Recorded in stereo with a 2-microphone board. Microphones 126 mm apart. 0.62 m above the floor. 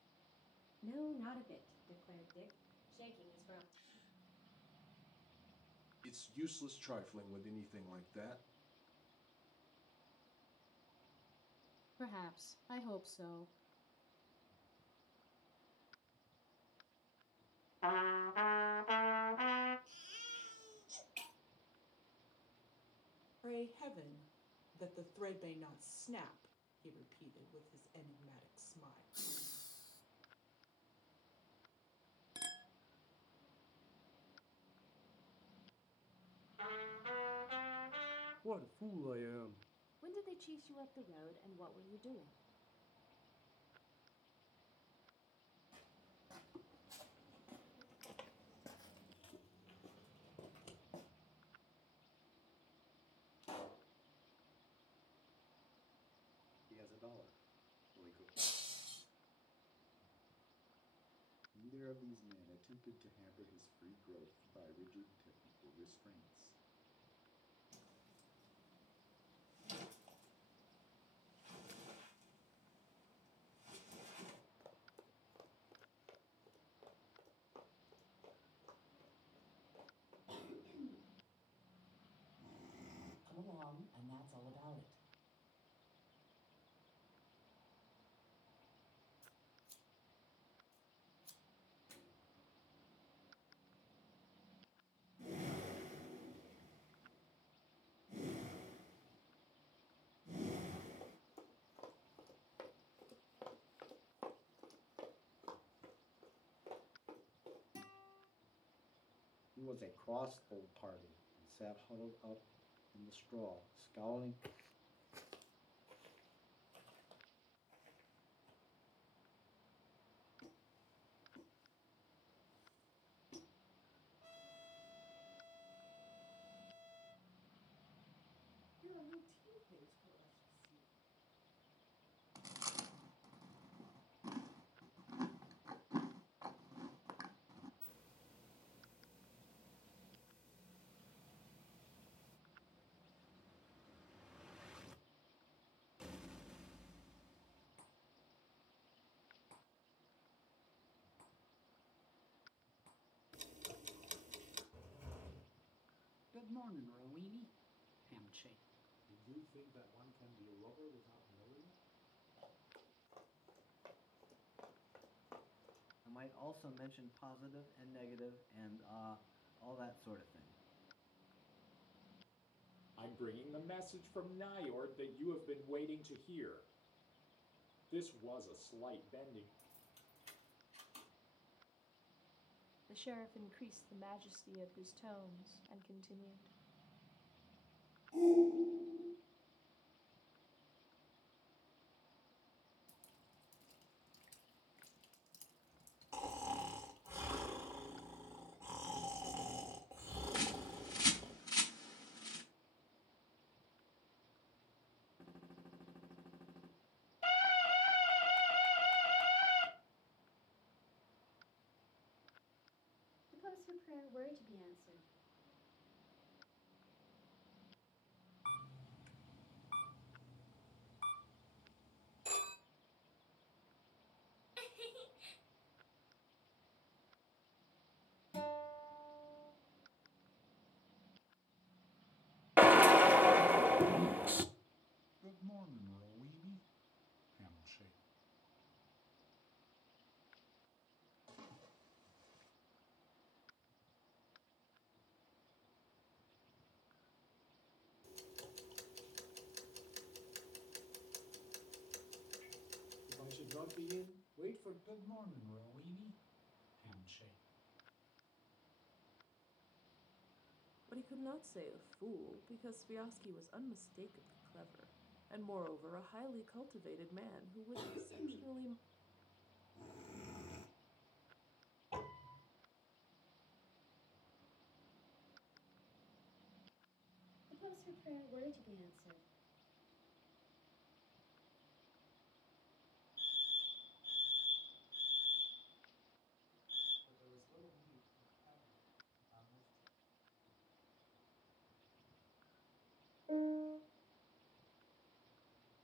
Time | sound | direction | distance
0.8 | a woman speaking | 15° left (ahead or behind) | 1.0 m
3.7 | a gasp | 50° right (ahead or behind) | 4 m
6.0 | a man speaking | 5° right (ahead or behind) | 0.9 m
12.0 | a woman speaking | 30° left (ahead or behind) | 0.7 m
17.8 | a trumpet | 70° left (ahead or behind) | 1.0 m
19.9 | a baby crying | 85° right | 3.5 m
21.2 | breaking glass | 70° right (ahead or behind) | 4 m
23.4 | a woman speaking | 60° left (ahead or behind) | 1.9 m
29.1 | laughter | 30° left (ahead or behind) | 0.6 m
32.4 | a clink | 35° right (ahead or behind) | 0.7 m
36.6 | a trumpet | 55° right (ahead or behind) | 3.5 m
38.4 | a man speaking | 20° right (ahead or behind) | 0.5 m
40.0 | a woman speaking | 20° left (ahead or behind) | 0.5 m
45.7 | footsteps | 40° right (ahead or behind) | 2 m
50.5 | scissors | 65° left (ahead or behind) | 2 m
53.4 | a pop | 50° left (ahead or behind) | 1.2 m
56.7 | a man speaking | 15° right (ahead or behind) | 1.5 m
58.4 | breaking glass | 45° right (ahead or behind) | 3.5 m
61.5 | a man speaking | 10° right (ahead or behind) | 1.5 m
67.7 | a whoosh | 75° right (ahead or behind) | 3.5 m
74.6 | running footsteps | 15° right (ahead or behind) | 0.6 m
80.3 | a cough | 75° right (ahead or behind) | 3.5 m
83.2 | a woman speaking | 40° right (ahead or behind) | 3 m
89.2 | scissors | 55° right (ahead or behind) | 1.5 m
91.9 | a microwave | 20° left (ahead or behind) | 1.0 m
95.2 | a whoosh | 80° right | 1.9 m
101.0 | running footsteps | 65° left (ahead or behind) | 2 m
107.8 | a guitar | 35° right (ahead or behind) | 2.5 m
109.6 | a man speaking | 10° left (ahead or behind) | 1.2 m
114.4 | footsteps | 15° left (ahead or behind) | 0.6 m
120.4 | a squeak | 65° left (ahead or behind) | 3 m
124.2 | a trumpet | 70° right (ahead or behind) | 3.5 m
128.8 | a woman speaking | 80° right | 3.5 m
132.3 | chewing | 30° right (ahead or behind) | 0.6 m
137.8 | a hiss | 10° left (ahead or behind) | 1.6 m
142.5 | an explosion | 5° right (ahead or behind) | 0.7 m
147.8 | a chime | 70° right (ahead or behind) | 3 m
153.3 | ticking | 75° right (ahead or behind) | 0.6 m
154.7 | a cupboard door | 20° right (ahead or behind) | 2 m
156.3 | a man speaking | 10° right (ahead or behind) | 0.8 m
159.1 | a man speaking | 50° right (ahead or behind) | 0.9 m
162.4 | running footsteps | 70° right (ahead or behind) | 3 m
166.1 | a man speaking | 10° left (ahead or behind) | 0.9 m
173.0 | a man speaking | 45° left (ahead or behind) | 1.0 m
179.6 | keys jangling | 60° right (ahead or behind) | 3 m
182.9 | a woman speaking | 10° right (ahead or behind) | 0.6 m
188.1 | a shout | 70° right (ahead or behind) | 4 m
192.9 | dripping | 80° left | 1.8 m
196.1 | snoring | 20° right (ahead or behind) | 1.5 m
200.3 | a bird | 30° left (ahead or behind) | 1.2 m
205.2 | a gunshot | 15° right (ahead or behind) | 1.8 m
207.2 | a scream | 65° left (ahead or behind) | 2.5 m
213.3 | a woman speaking | 10° left (ahead or behind) | 2.0 m
218.4 | a camera shutter | 75° left (ahead or behind) | 1.3 m
222.2 | a phone ringing | 60° right (ahead or behind) | 0.9 m
224.6 | a giggle | 10° right (ahead or behind) | 1.7 m
228.3 | a guitar | 45° left (ahead or behind) | 3 m
232.6 | a drill | 15° right (ahead or behind) | 0.6 m
235.2 | a man speaking | 25° right (ahead or behind) | 0.7 m
241.3 | a splash | 40° right (ahead or behind) | 1.3 m
248.0 | ticking | 60° right (ahead or behind) | 0.9 m
253.1 | a man speaking | 40° right (ahead or behind) | 1.6 m
254.8 | a man speaking | 50° left (ahead or behind) | 3 m
260.9 | a woman speaking | 20° right (ahead or behind) | 0.5 m
267.8 | a cough | 45° left (ahead or behind) | 1.5 m
271.9 | a piano | 55° right (ahead or behind) | 4.5 m
277.5 | a woman speaking | 70° right (ahead or behind) | 2 m
283.2 | a fire alarm | 20° right (ahead or behind) | 1.8 m
287.1 | a man speaking | 55° right (ahead or behind) | 4 m
293.3 | a piano | 65° right (ahead or behind) | 2.5 m